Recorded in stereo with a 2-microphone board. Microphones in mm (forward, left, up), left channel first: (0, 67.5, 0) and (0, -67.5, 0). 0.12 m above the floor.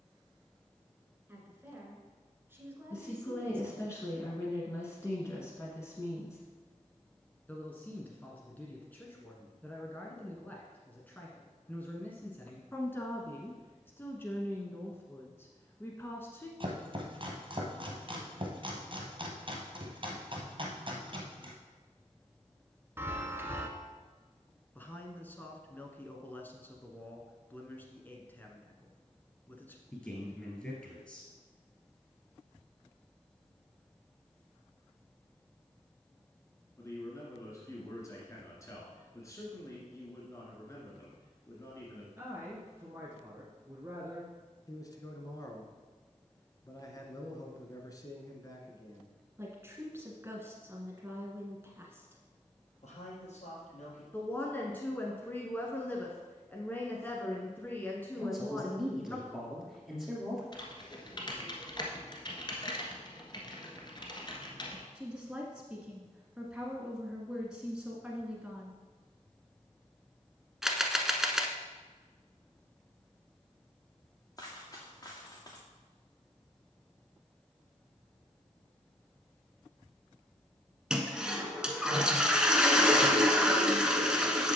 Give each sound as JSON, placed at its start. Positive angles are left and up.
{"t": 1.3, "sound": "a woman speaking", "side_deg": -15, "distance_m": 1.7}
{"t": 2.9, "sound": "a woman speaking", "side_deg": 20, "distance_m": 1.7}
{"t": 7.5, "sound": "a man speaking", "side_deg": 15, "distance_m": 1.2}
{"t": 12.7, "sound": "a woman speaking", "side_deg": 15, "distance_m": 1.1}
{"t": 16.6, "sound": "chopping", "side_deg": -40, "distance_m": 1.4}
{"t": 23.0, "sound": "a chime", "side_deg": -15, "distance_m": 0.9}
{"t": 24.8, "sound": "a man speaking", "side_deg": 15, "distance_m": 1.1}
{"t": 29.9, "sound": "a man speaking", "side_deg": 15, "distance_m": 2.0}
{"t": 36.8, "sound": "a man speaking", "side_deg": 25, "distance_m": 1.9}
{"t": 42.2, "sound": "a man speaking", "side_deg": -20, "distance_m": 1.5}
{"t": 44.7, "sound": "a man speaking", "side_deg": 25, "distance_m": 1.3}
{"t": 49.4, "sound": "a woman speaking", "side_deg": -20, "distance_m": 1.6}
{"t": 52.8, "sound": "a man speaking", "side_deg": 65, "distance_m": 3.5}
{"t": 54.1, "sound": "a woman speaking", "side_deg": 15, "distance_m": 1.1}
{"t": 58.2, "sound": "a man speaking", "side_deg": -5, "distance_m": 2.5}
{"t": 60.5, "sound": "typing on a keyboard", "side_deg": 35, "distance_m": 1.3}
{"t": 65.0, "sound": "a woman speaking", "side_deg": -5, "distance_m": 1.2}
{"t": 70.6, "sound": "a camera shutter", "side_deg": -5, "distance_m": 0.7}
{"t": 74.4, "sound": "a dropped coin", "side_deg": 30, "distance_m": 2.0}
{"t": 80.9, "sound": "a toilet flushing", "side_deg": -5, "distance_m": 0.9}